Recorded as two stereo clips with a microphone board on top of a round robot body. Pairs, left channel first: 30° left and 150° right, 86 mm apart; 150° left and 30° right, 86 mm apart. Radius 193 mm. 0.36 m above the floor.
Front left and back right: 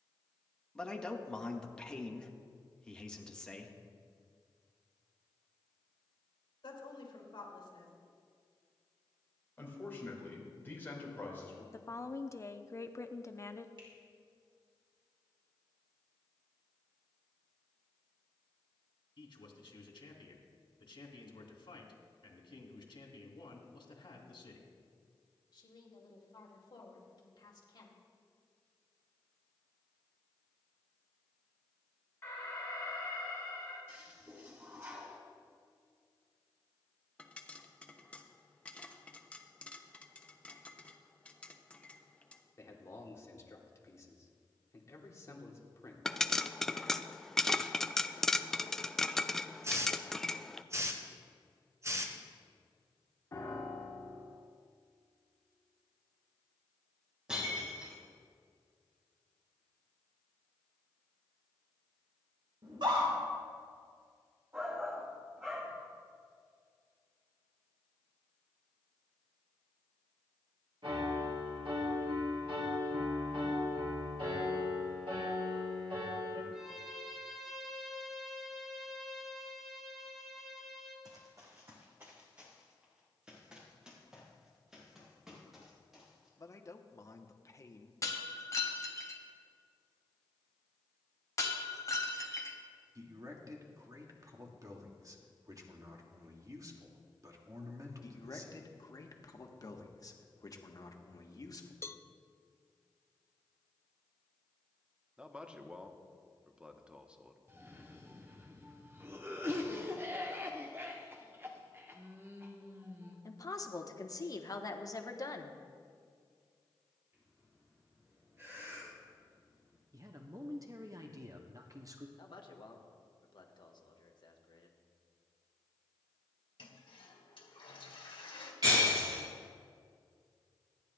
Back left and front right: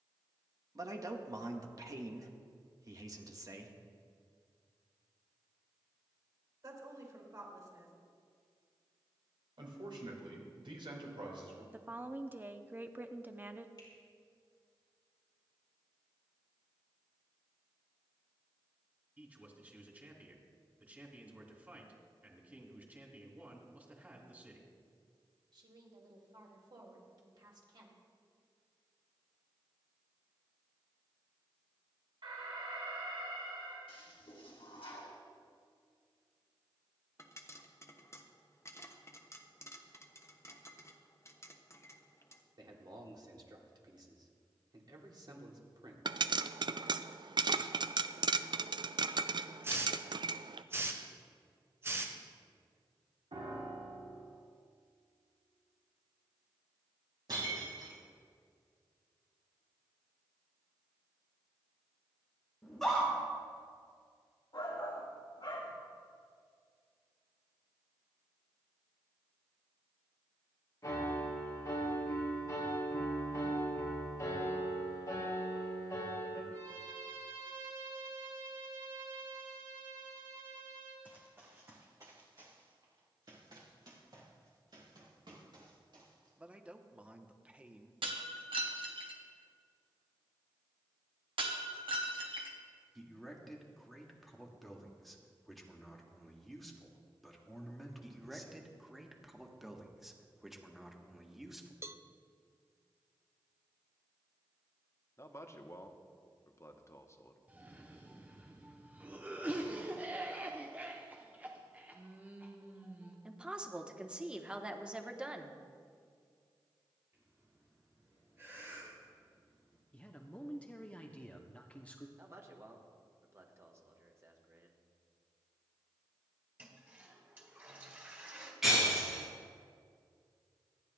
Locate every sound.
0.8 s a man speaking: 45° right, 1.6 m
6.6 s a woman speaking: 10° left, 4.5 m
9.6 s a man speaking: 35° right, 4 m
11.7 s a woman speaking: 20° left, 1.0 m
13.8 s a finger snap: 170° right, 5 m
19.2 s a man speaking: 40° left, 2.5 m
25.5 s a woman speaking: straight ahead, 2.5 m
32.2 s an alarm: 30° right, 5 m
33.9 s a toilet flushing: 150° left, 2.5 m
37.2 s a pop: 100° left, 1.2 m
42.6 s a man speaking: 15° right, 2.5 m
46.0 s a pop: 55° right, 0.5 m
49.6 s a hiss: 95° right, 1.0 m
53.3 s a piano: 25° right, 3 m
57.3 s breaking glass: 70° right, 3.5 m
62.6 s a scream: 125° right, 5 m
64.5 s a shout: 155° left, 2 m
70.8 s a piano: 160° right, 3.5 m
76.5 s a violin: 65° right, 3.5 m
81.0 s running footsteps: 105° right, 1.5 m; by 86.3 s 65° right, 6 m
86.4 s a man speaking: 35° left, 1.2 m
88.0 s breaking glass: 20° right, 1.5 m
93.0 s a man speaking: 120° right, 2.0 m
98.0 s a man speaking: 55° left, 1.6 m
101.8 s a cowbell: straight ahead, 0.7 m
105.2 s a man speaking: 145° left, 1.2 m
107.5 s a cough: 95° right, 1.1 m
113.2 s a woman speaking: 45° left, 1.3 m
117.1 s breathing: 90° right, 5 m
119.9 s a man speaking: 145° right, 1.0 m
122.2 s a man speaking: 25° left, 1.7 m
126.6 s a toilet flushing: 35° left, 2 m
128.6 s breaking glass: 115° right, 5.5 m